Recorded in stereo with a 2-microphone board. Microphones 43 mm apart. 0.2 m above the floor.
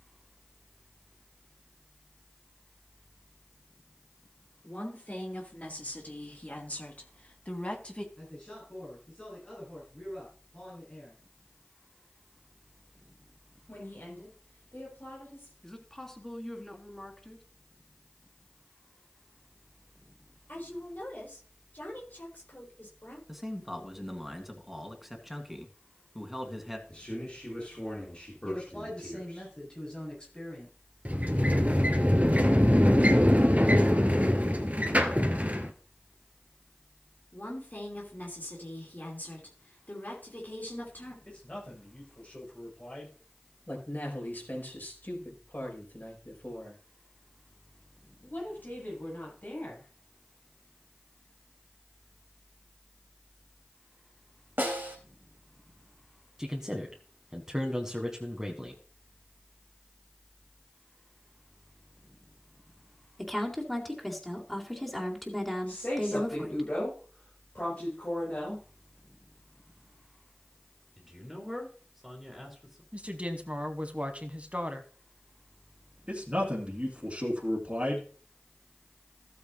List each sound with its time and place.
4.6 s a woman speaking: 40° left (ahead or behind), 4 m; by 8.1 s 25° left (ahead or behind), 1.4 m
8.2 s a man speaking: 25° left (ahead or behind), 9 m
13.7 s a woman speaking: 55° left (ahead or behind), 6 m
15.6 s a woman speaking: 10° left (ahead or behind), 2.5 m
20.5 s a woman speaking: 45° left (ahead or behind), 5.5 m
23.3 s a man speaking: 5° right (ahead or behind), 1.9 m
26.9 s a man speaking: 30° left (ahead or behind), 3.5 m
28.4 s a man speaking: 20° left (ahead or behind), 7.5 m
31.1 s a sliding door: 40° right (ahead or behind), 1.1 m
37.3 s a woman speaking: 50° left (ahead or behind), 3 m
41.2 s a man speaking: 30° left (ahead or behind), 7.5 m
43.7 s a man speaking: 55° left (ahead or behind), 4.5 m
48.2 s a woman speaking: 45° left (ahead or behind), 6.5 m
54.6 s a snare drum: 55° right (ahead or behind), 2.5 m
56.4 s a man speaking: 15° right (ahead or behind), 1.2 m
63.2 s a woman speaking: centre (ahead or behind), 2.5 m
65.7 s a woman speaking: 30° left (ahead or behind), 8.5 m
71.0 s a man speaking: centre (ahead or behind), 3.5 m
72.9 s a woman speaking: 30° right (ahead or behind), 1.1 m
76.1 s a man speaking: 35° right (ahead or behind), 2 m